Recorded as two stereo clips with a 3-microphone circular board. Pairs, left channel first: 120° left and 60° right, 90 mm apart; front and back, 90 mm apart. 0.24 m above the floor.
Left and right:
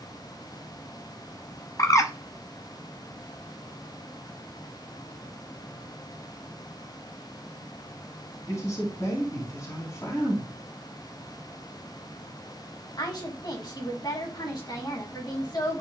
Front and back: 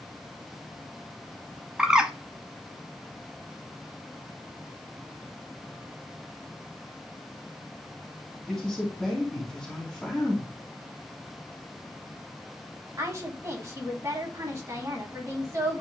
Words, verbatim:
It is a baby that I found. I should think she would better punish Diana for being so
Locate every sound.
1.8 s a bird: 105° left, 0.7 m
8.5 s a man speaking: 80° left, 2.5 m
13.0 s a woman speaking: 135° left, 1.9 m